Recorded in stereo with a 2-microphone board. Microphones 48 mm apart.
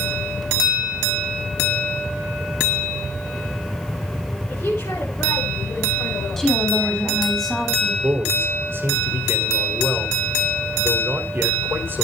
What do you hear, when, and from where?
4.5 s a woman speaking: 60° left (ahead or behind), 6.5 m; by 7.2 s 55° left (ahead or behind), 9 m
6.4 s a woman speaking: 10° left (ahead or behind), 5.5 m
8.0 s a man speaking: 45° right (ahead or behind), 2 m